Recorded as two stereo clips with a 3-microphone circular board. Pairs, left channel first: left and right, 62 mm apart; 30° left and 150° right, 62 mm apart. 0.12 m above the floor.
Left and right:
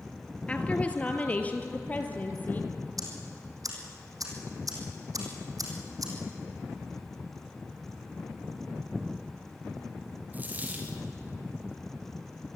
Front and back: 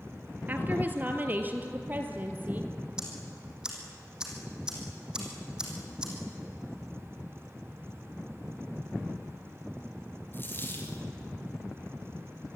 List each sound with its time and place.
0.5 s a woman speaking: 155° left, 1.8 m; by 2.7 s 150° left, 3 m
3.0 s ticking: 75° right, 4 m
10.3 s a dropped coin: 25° right, 4.5 m